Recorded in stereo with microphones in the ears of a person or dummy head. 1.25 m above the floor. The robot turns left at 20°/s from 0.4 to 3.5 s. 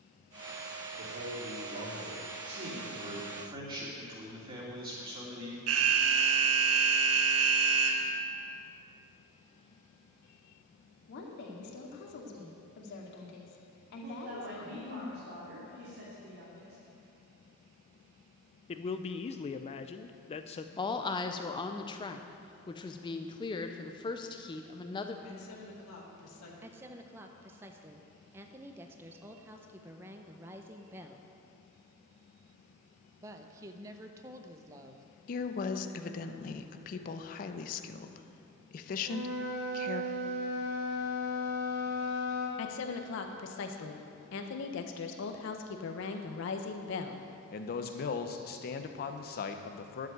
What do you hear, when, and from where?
1.0 s a man speaking: 75° right (ahead or behind), 2.5 m; by 2.2 s 50° right (ahead or behind), 2.5 m
2.5 s a man speaking: 55° right (ahead or behind), 3 m; by 5.6 s 35° right (ahead or behind), 3 m
5.7 s an alarm: 75° right (ahead or behind), 0.9 m
11.1 s a woman speaking: 55° left (ahead or behind), 2.5 m
14.0 s a woman speaking: 60° right (ahead or behind), 2.5 m
18.7 s a man speaking: 25° left (ahead or behind), 0.7 m
20.8 s a woman speaking: 15° left (ahead or behind), 0.7 m
25.2 s a woman speaking: 85° left, 2.5 m
26.6 s a woman speaking: 15° right (ahead or behind), 0.8 m
33.2 s a woman speaking: 20° right (ahead or behind), 1.0 m
35.3 s a woman speaking: 45° left (ahead or behind), 0.9 m
39.0 s a flute: 60° right (ahead or behind), 3 m
42.6 s a woman speaking: 60° left (ahead or behind), 1.2 m
47.5 s a man speaking: 45° left (ahead or behind), 1.0 m